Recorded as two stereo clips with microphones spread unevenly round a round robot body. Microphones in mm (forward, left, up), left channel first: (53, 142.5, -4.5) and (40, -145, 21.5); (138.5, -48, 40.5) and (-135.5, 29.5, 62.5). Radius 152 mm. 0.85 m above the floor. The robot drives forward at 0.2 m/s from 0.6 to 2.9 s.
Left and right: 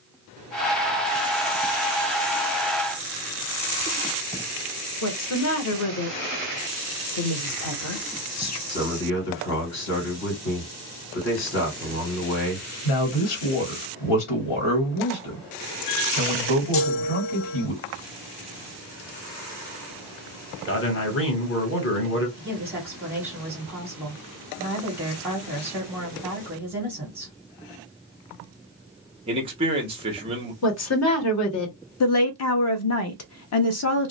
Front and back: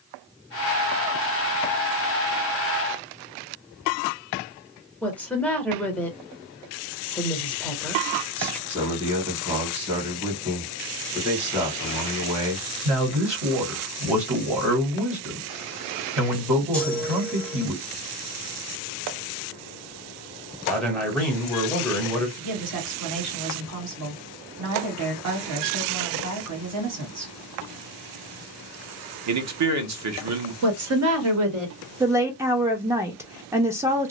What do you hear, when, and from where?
5.0 s a woman speaking: 65° left, 0.9 m
8.7 s a man speaking: 90° left, 1.6 m
12.8 s a man speaking: 100° left, 1.4 m
16.7 s a chime: 75° left, 0.7 m
20.7 s a man speaking: 65° left, 1.2 m
22.4 s a woman speaking: straight behind, 1.5 m
29.3 s a man speaking: 165° right, 0.8 m
30.6 s a woman speaking: 125° left, 1.2 m
32.0 s a woman speaking: 80° left, 0.5 m